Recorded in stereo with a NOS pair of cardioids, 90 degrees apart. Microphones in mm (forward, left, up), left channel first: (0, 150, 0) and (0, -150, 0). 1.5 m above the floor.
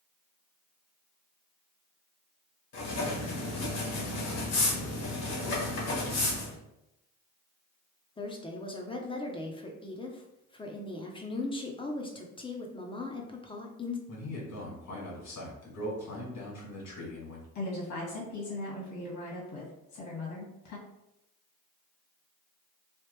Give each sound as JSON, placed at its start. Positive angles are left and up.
{"t": 2.7, "sound": "writing", "azimuth_deg": 55, "distance_m": 1.4}
{"t": 8.2, "sound": "a woman speaking", "azimuth_deg": 15, "distance_m": 0.8}
{"t": 14.1, "sound": "a man speaking", "azimuth_deg": 65, "distance_m": 1.9}
{"t": 17.6, "sound": "a woman speaking", "azimuth_deg": 65, "distance_m": 1.9}